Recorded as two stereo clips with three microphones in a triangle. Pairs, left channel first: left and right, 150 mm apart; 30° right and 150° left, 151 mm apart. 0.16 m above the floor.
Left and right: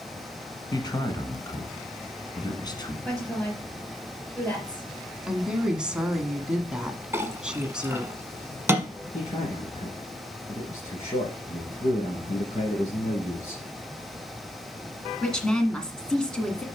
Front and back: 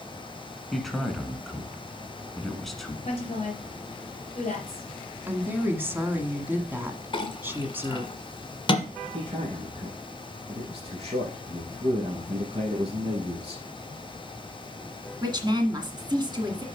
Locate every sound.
0.7 s a man speaking: 60° left, 1.4 m
3.0 s a woman speaking: 10° left, 3.5 m
5.3 s a woman speaking: 165° right, 1.0 m
7.1 s a clink: 30° right, 1.2 m
9.1 s a man speaking: 120° left, 2.5 m
15.2 s a woman speaking: 170° left, 1.5 m